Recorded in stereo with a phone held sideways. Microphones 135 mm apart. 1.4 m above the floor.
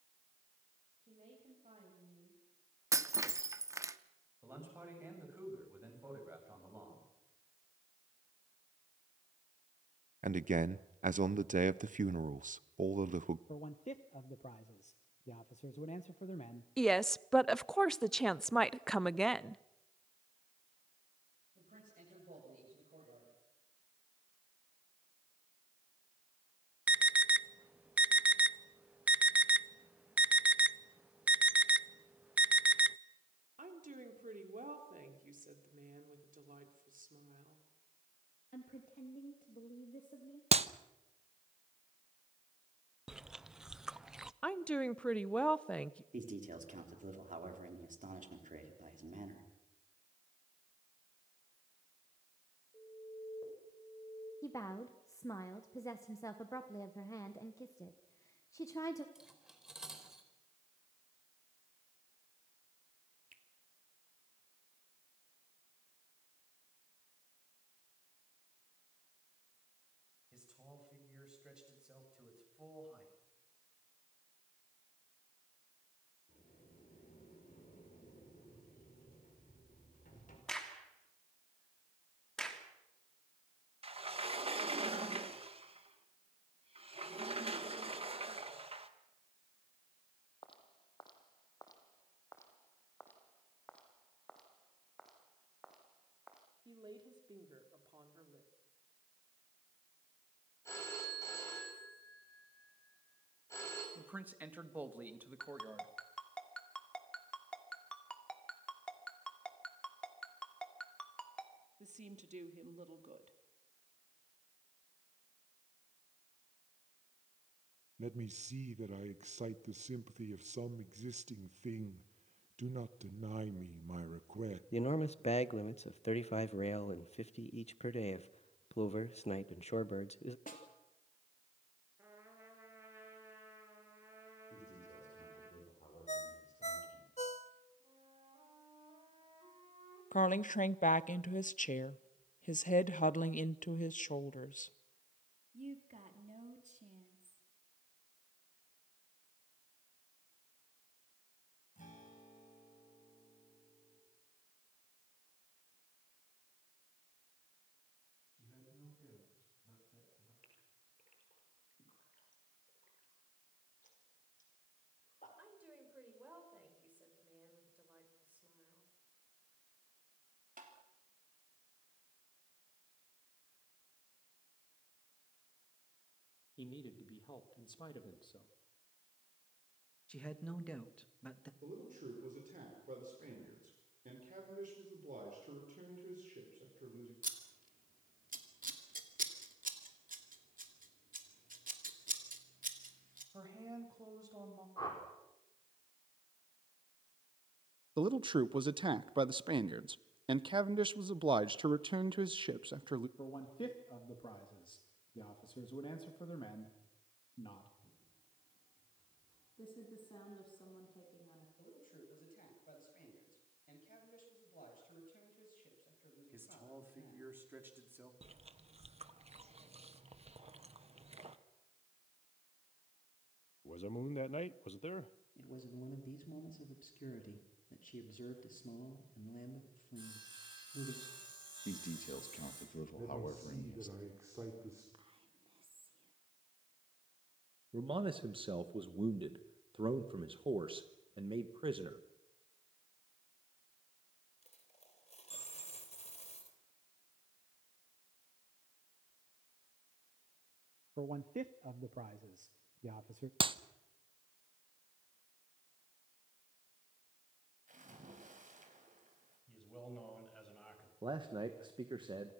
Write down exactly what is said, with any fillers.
He may confide in you. The lunch party and the cougar were then photographed on the lawn. And again, as on the day of the funerals, all the little... For one-fifth of the prizes, the officers would answer for their men. Yes, but of course the chance might come again. The prince entered boldly into the courtyard. I'm doing pretty well, thank you, said the man with a delightful smile. I'm pretending to believe this of me. I'm doing pretty well, thank you. These details counted little, however, in the astonishment created by his manner. He bowed, smiled, possessed himself abruptly of her hand, and kissed it. She tried to... His tall figure stretched itself to its full height. He laid his finger upon her lip. The prince entered boldly into the courtyard. This seemed to do him little good. Let me see that I excite the sympathy of some existing thing. Do not deny me my request. The enormous bag limits of thirty-five rail and fifty each per day of plover, snipe, and shorebirds is... Carling shrank back into his chair, his head huddling into his shoulders. You've got no chance. He needed to be helped in spite of himself. She had no doubt but that the little troop was attacked by the Spaniards, and Cavendish was obliged to return to his ships after losing... Her hand closed on my... The little troop was attacked by the Spaniards, and Cavendish was obliged to return to his ships after losing... For one-fifth of the prizes. The officers would answer for their men, not. This is the sound of someone typing on a... The little troop was attacked by the Spaniards, and Cavendish was obliged to return to his ships after losing... His tall figure stretched itself... Was a moon that night, wasn't there? It was in one of these moments of obscurity that she observed a small and lambent flame moving... These details counted little, however, in the astonishment. Romanus himself was wounded, thrown from his horse, and made prisoner. For one-fifth of the prizes, the officer... He is well known as an architect. Last night, a speaker said,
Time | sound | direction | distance
1.0 | a woman speaking | 55° right (ahead or behind) | 6.5 m
2.9 | breaking glass | 25° right (ahead or behind) | 0.9 m
4.4 | a man speaking | 15° right (ahead or behind) | 8 m
10.2 | a man speaking | 70° right (ahead or behind) | 0.6 m
13.5 | a man speaking | 60° left (ahead or behind) | 0.8 m
16.8 | a woman speaking | 5° left (ahead or behind) | 0.5 m
21.6 | a man speaking | 85° right | 9 m
26.9 | an alarm | 10° right (ahead or behind) | 0.5 m
33.6 | a woman speaking | 80° right | 3.5 m
38.5 | a woman speaking | 70° left (ahead or behind) | 2.5 m
40.5 | a clap | 50° right (ahead or behind) | 0.8 m
43.1 | chewing | 5° right (ahead or behind) | 0.6 m
44.4 | a woman speaking | 10° left (ahead or behind) | 0.7 m
46.1 | a man speaking | 70° right (ahead or behind) | 3.5 m
52.7 | an alarm | 20° left (ahead or behind) | 7.5 m
54.4 | a woman speaking | 25° left (ahead or behind) | 1.3 m
59.1 | cutlery clinking | 5° right (ahead or behind) | 4 m
63.3 | a finger snap | 75° right (ahead or behind) | 2.5 m
70.3 | a man speaking | 5° right (ahead or behind) | 8.5 m
76.3 | a sliding door | 85° left | 4.5 m
80.5 | a crack | 5° left (ahead or behind) | 3.5 m
83.8 | a sliding door | 45° right (ahead or behind) | 1.7 m
90.4 | footsteps | 40° left (ahead or behind) | 2.5 m
96.7 | a woman speaking | 35° right (ahead or behind) | 3.5 m
100.7 | a phone ringing | 20° left (ahead or behind) | 6.5 m
104.0 | a man speaking | 15° right (ahead or behind) | 2 m
105.4 | a ringtone | 5° left (ahead or behind) | 2.5 m
111.8 | a woman speaking | 60° right (ahead or behind) | 2 m
118.0 | a man speaking | 60° right (ahead or behind) | 0.8 m
124.7 | a man speaking | 55° left (ahead or behind) | 0.8 m
130.5 | a snare drum | 75° left (ahead or behind) | 3.5 m
132.0 | a trumpet | 20° right (ahead or behind) | 5.5 m
134.5 | a man speaking | 60° left (ahead or behind) | 5.5 m
136.1 | a ringtone | 55° left (ahead or behind) | 1.4 m
137.8 | a flute | 45° right (ahead or behind) | 7.5 m
140.1 | a woman speaking | 70° left (ahead or behind) | 0.7 m
145.5 | a woman speaking | 60° right (ahead or behind) | 3 m
151.8 | a guitar | 75° left (ahead or behind) | 5.5 m
158.3 | a man speaking | 20° left (ahead or behind) | 9.5 m
160.4 | a gasp | 75° left (ahead or behind) | 5 m
165.4 | a woman speaking | 10° right (ahead or behind) | 6.5 m
170.6 | tapping | 75° right (ahead or behind) | 3.5 m
176.6 | a man speaking | 35° left (ahead or behind) | 2 m
180.1 | a man speaking | 10° left (ahead or behind) | 1.7 m
181.6 | a man speaking | 75° right (ahead or behind) | 5 m
187.2 | scissors | 85° right | 3 m
193.3 | a woman speaking | 30° right (ahead or behind) | 6 m
194.8 | a whoosh | 30° left (ahead or behind) | 5 m
198.0 | a man speaking | 40° right (ahead or behind) | 0.7 m
203.2 | a man speaking | 40° left (ahead or behind) | 2 m
207.8 | typing on a keyboard | 40° left (ahead or behind) | 5.5 m
211.6 | a man speaking | 85° left | 9 m
216.3 | a man speaking | 15° right (ahead or behind) | 4 m
218.2 | chewing | 50° right (ahead or behind) | 1.2 m
223.7 | a man speaking | 55° left (ahead or behind) | 0.6 m
225.4 | a man speaking | 85° left | 2.5 m
229.9 | sawing | 35° right (ahead or behind) | 8.5 m
231.7 | a man speaking | 85° left | 2 m
233.0 | a man speaking | 20° right (ahead or behind) | 3.5 m
234.9 | whispering | 40° right (ahead or behind) | 1.3 m
237.7 | a man speaking | 40° right (ahead or behind) | 1.1 m
244.4 | a dropped coin | 50° left (ahead or behind) | 3 m
251.0 | a man speaking | 70° right (ahead or behind) | 0.7 m
253.4 | a clap | 40° right (ahead or behind) | 0.7 m
257.7 | a splash | 70° right (ahead or behind) | 5 m
259.5 | a man speaking | 5° left (ahead or behind) | 6.5 m
261.0 | a man speaking | 35° right (ahead or behind) | 1.3 m